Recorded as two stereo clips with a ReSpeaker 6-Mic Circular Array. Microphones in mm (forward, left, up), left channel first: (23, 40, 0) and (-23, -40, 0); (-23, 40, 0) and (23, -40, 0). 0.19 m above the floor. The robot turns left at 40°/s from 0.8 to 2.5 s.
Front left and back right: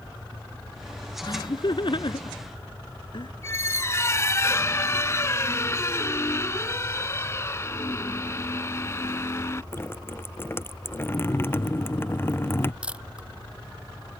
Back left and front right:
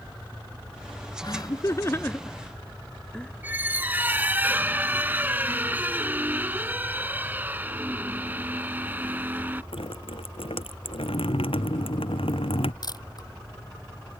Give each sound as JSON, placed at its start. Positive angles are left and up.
{"t": 1.2, "sound": "laughter", "azimuth_deg": 90}
{"t": 3.4, "sound": "a squeak", "azimuth_deg": 5}
{"t": 9.7, "sound": "dripping", "azimuth_deg": 125}
{"t": 12.8, "sound": "a camera shutter", "azimuth_deg": 160}